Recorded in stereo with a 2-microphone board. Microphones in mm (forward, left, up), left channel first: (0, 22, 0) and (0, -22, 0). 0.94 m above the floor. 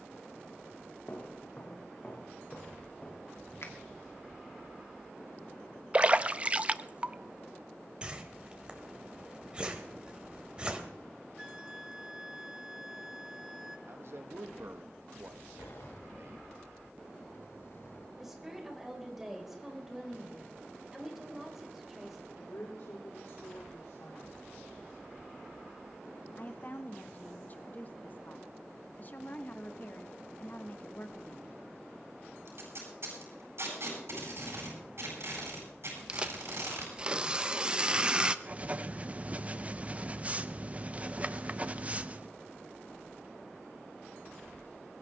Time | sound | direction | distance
1.1 | footsteps | 45° left (ahead or behind) | 3.5 m
3.6 | a finger snap | 70° left (ahead or behind) | 2.5 m
5.9 | a splash | 25° right (ahead or behind) | 0.5 m
8.0 | a whoosh | 25° right (ahead or behind) | 1.9 m
11.4 | a flute | 10° right (ahead or behind) | 1.3 m
13.9 | a man speaking | 60° right (ahead or behind) | 1.3 m
15.6 | a sliding door | 60° left (ahead or behind) | 1.0 m
18.2 | a woman speaking | 5° right (ahead or behind) | 4.5 m
22.4 | a woman speaking | 85° left | 3 m
26.4 | a woman speaking | 35° left (ahead or behind) | 1.3 m
32.5 | tape being pulled | 65° right (ahead or behind) | 9.5 m
36.1 | tearing paper | 20° right (ahead or behind) | 0.7 m
38.5 | writing | 30° right (ahead or behind) | 0.6 m